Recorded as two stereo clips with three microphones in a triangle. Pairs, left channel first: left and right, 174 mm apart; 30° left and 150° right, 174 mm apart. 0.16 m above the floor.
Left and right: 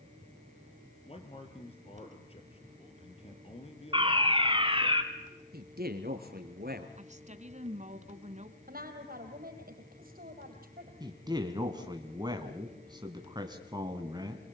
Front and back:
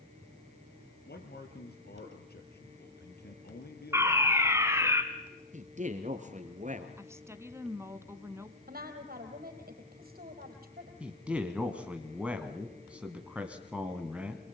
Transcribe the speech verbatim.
White markings are objectionable and can only be allowed. He did it awfully well. I've studied and mulled over no... A man without a woman is a pistol without a trigger. He did it awfully well, said the crestfallen rat.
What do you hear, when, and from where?
1.1 s a man speaking: 35° left, 3.5 m
3.9 s a fire alarm: 95° right, 2 m
5.5 s a man speaking: 110° right, 2.5 m
7.0 s a woman speaking: 80° right, 1.3 m
8.7 s a woman speaking: 120° right, 4.5 m
11.0 s a man speaking: 75° right, 1.6 m